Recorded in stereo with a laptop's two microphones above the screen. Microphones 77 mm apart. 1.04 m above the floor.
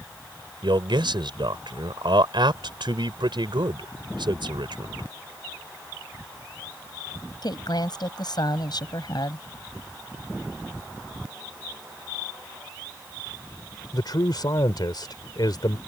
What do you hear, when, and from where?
0.6 s a man speaking: 85° right
7.4 s a woman speaking: 60° left (ahead or behind)
13.9 s a man speaking: 65° left (ahead or behind)